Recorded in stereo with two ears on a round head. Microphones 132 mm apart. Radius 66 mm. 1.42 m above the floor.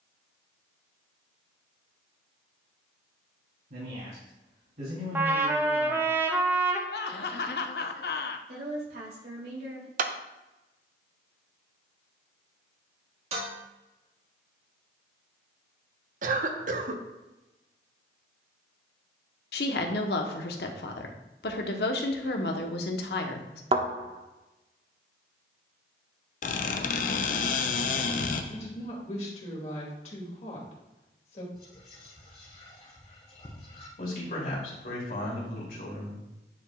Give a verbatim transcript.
Then he asked, "Does anyone here?" Daedalus passed the remainder of She had no love for her stepfather, but her devotion to her mother was entire. He did not wish to arrive too hot, so Was he perhaps very fond of little children?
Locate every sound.
3.7 s a man speaking: 70° right (ahead or behind), 3 m
5.2 s a trumpet: 15° right (ahead or behind), 0.9 m
6.9 s laughter: 80° left, 0.8 m
8.5 s a woman speaking: 75° right (ahead or behind), 2.5 m
10.0 s a clap: 55° right (ahead or behind), 0.5 m
13.3 s dishes clattering: 45° right (ahead or behind), 1.7 m
16.2 s a cough: 60° right (ahead or behind), 1.0 m
19.5 s a woman speaking: 75° left (ahead or behind), 1.0 m
23.7 s a thud: 40° right (ahead or behind), 1.1 m
26.4 s a squeak: 55° left (ahead or behind), 0.6 m
28.5 s a woman speaking: 45° left (ahead or behind), 2.5 m
31.6 s whispering: 35° left (ahead or behind), 1.3 m
34.0 s a man speaking: 65° left (ahead or behind), 3 m